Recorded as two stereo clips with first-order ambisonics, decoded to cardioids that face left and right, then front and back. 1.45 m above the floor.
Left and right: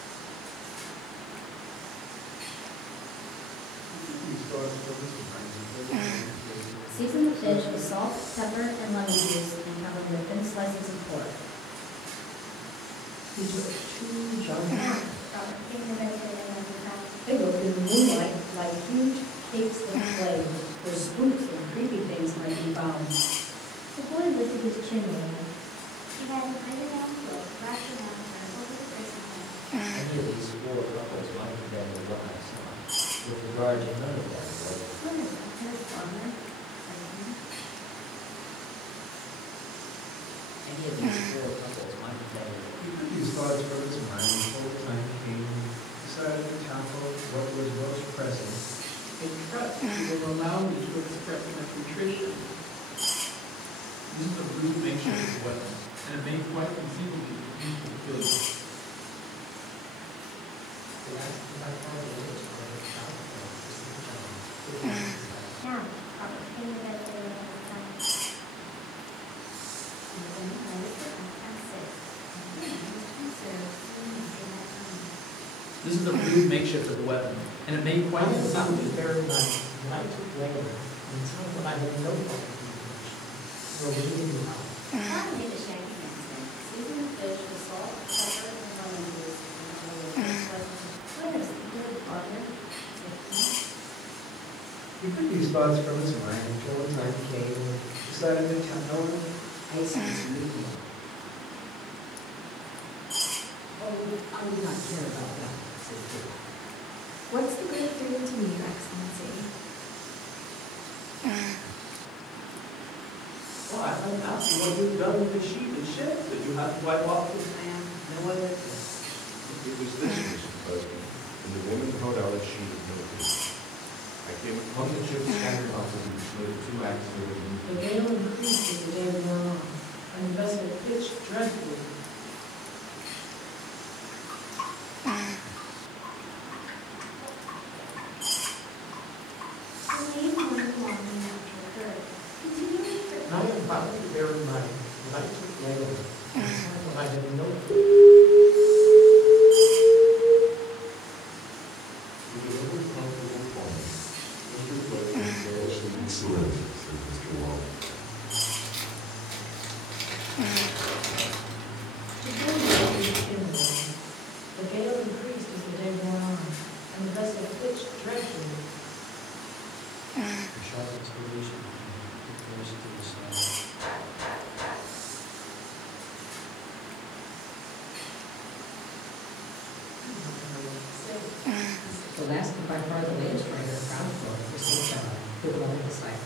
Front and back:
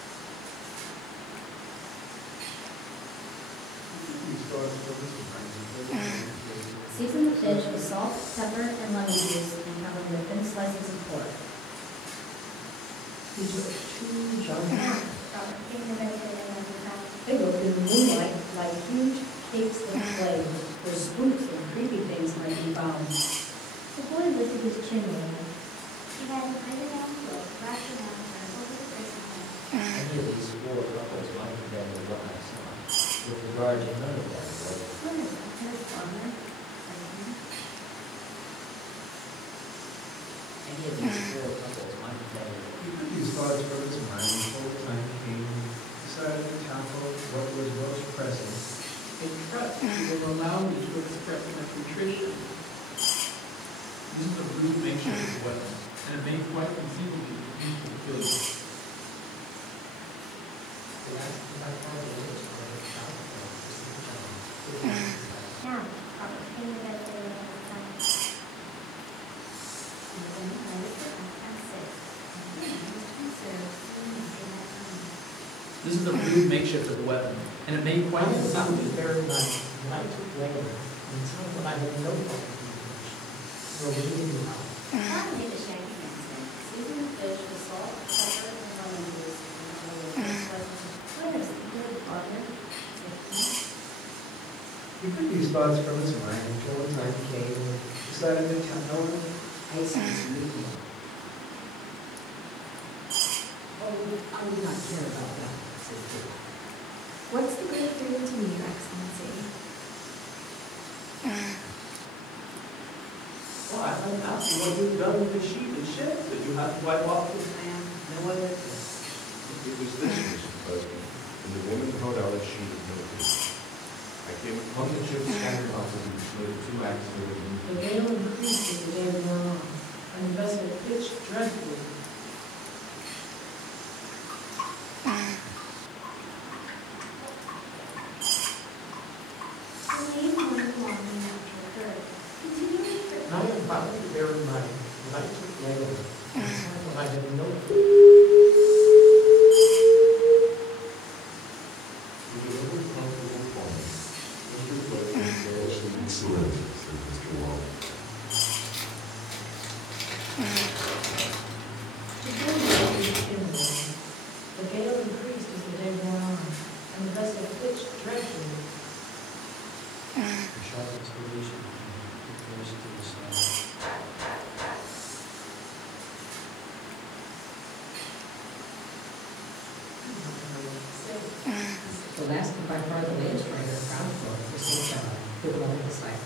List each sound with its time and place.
3.9 s a man speaking: 40° right, 0.5 m
6.9 s a woman speaking: 75° left, 0.5 m
13.4 s a woman speaking: 70° left, 1.1 m
14.8 s a woman speaking: 100° left, 1.1 m
17.3 s a woman speaking: 20° left, 1.5 m
24.0 s a woman speaking: 175° left, 0.8 m
26.2 s a woman speaking: 115° right, 0.7 m
29.9 s a man speaking: 60° left, 2.0 m
35.0 s a woman speaking: 130° left, 0.9 m
40.7 s a man speaking: 85° left, 0.5 m
42.8 s a man speaking: 45° left, 1.2 m
49.2 s a woman speaking: straight ahead, 1.0 m
54.1 s a man speaking: 5° right, 1.2 m
61.0 s a man speaking: 20° right, 0.9 m
65.6 s a woman speaking: 135° left, 0.9 m
70.1 s a woman speaking: 30° left, 0.7 m
75.8 s a man speaking: 150° left, 0.6 m
78.1 s a man speaking: 65° left, 1.3 m
85.1 s a woman speaking: 135° right, 0.6 m
86.6 s a woman speaking: 30° left, 1.7 m
91.2 s a woman speaking: straight behind, 0.5 m
95.0 s a man speaking: 60° left, 1.2 m
98.8 s a man speaking: 55° left, 1.0 m
103.8 s a man speaking: 160° left, 0.8 m
107.3 s a woman speaking: 125° left, 0.7 m
113.7 s a man speaking: 65° left, 1.8 m
117.5 s a man speaking: 95° left, 1.0 m
119.6 s a man speaking: 55° right, 0.5 m
124.7 s a man speaking: 40° left, 0.7 m
127.7 s a woman speaking: 80° left, 1.3 m
134.1 s a running tap: 55° left, 1.4 m
139.9 s a woman speaking: 10° left, 0.8 m
143.3 s a man speaking: 70° left, 1.6 m
147.7 s an alarm: 40° left, 1.7 m
152.3 s a man speaking: 30° left, 1.6 m
155.9 s a man speaking: 15° left, 0.7 m
157.8 s crumpling: 65° right, 0.8 m
162.2 s a woman speaking: 75° left, 1.3 m
164.6 s a woman speaking: 90° left, 1.4 m
170.6 s a man speaking: 75° left, 0.6 m
173.8 s a gunshot: 75° left, 1.6 m
180.0 s a woman speaking: 20° left, 1.4 m
182.2 s a man speaking: 115° left, 0.8 m